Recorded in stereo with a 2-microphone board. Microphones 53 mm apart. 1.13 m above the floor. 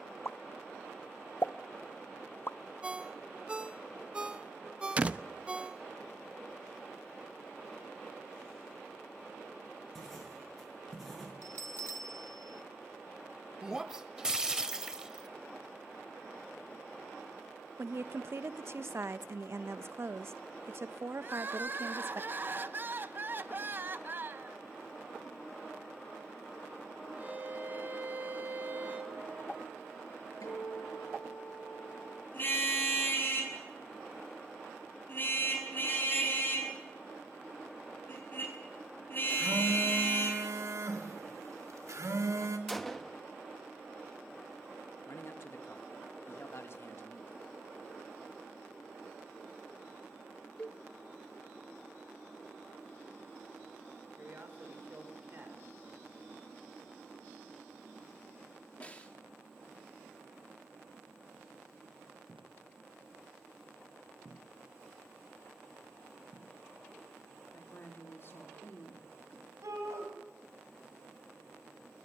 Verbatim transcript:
Whoops. When he had completed the two sides and the end that was closed, he took four or five little canvas but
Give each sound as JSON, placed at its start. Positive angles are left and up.
{"t": 0.2, "sound": "a pop", "side_deg": 40, "distance_m": 0.7}
{"t": 2.8, "sound": "a ringtone", "side_deg": -20, "distance_m": 0.9}
{"t": 5.0, "sound": "a door slam", "side_deg": -25, "distance_m": 0.6}
{"t": 9.9, "sound": "writing", "side_deg": 5, "distance_m": 7.5}
{"t": 11.4, "sound": "a bell", "side_deg": -70, "distance_m": 1.7}
{"t": 13.6, "sound": "breaking glass", "side_deg": -10, "distance_m": 0.9}
{"t": 17.8, "sound": "a woman speaking", "side_deg": -50, "distance_m": 0.9}
{"t": 21.2, "sound": "crying", "side_deg": -40, "distance_m": 0.9}
{"t": 27.2, "sound": "a violin", "side_deg": -30, "distance_m": 5.5}
{"t": 30.4, "sound": "a guitar", "side_deg": 80, "distance_m": 7.0}
{"t": 32.3, "sound": "a car horn", "side_deg": 40, "distance_m": 8.0}
{"t": 39.3, "sound": "a phone buzzing", "side_deg": -70, "distance_m": 3.0}
{"t": 42.7, "sound": "a gunshot", "side_deg": 5, "distance_m": 1.0}
{"t": 45.1, "sound": "a man speaking", "side_deg": 50, "distance_m": 1.5}
{"t": 50.6, "sound": "a cowbell", "side_deg": 25, "distance_m": 1.2}
{"t": 54.1, "sound": "a man speaking", "side_deg": -40, "distance_m": 5.0}
{"t": 58.8, "sound": "a snare drum", "side_deg": 25, "distance_m": 2.5}
{"t": 62.3, "sound": "footsteps", "side_deg": -55, "distance_m": 6.5}
{"t": 67.5, "sound": "a woman speaking", "side_deg": 45, "distance_m": 3.0}
{"t": 69.6, "sound": "a shout", "side_deg": -75, "distance_m": 7.5}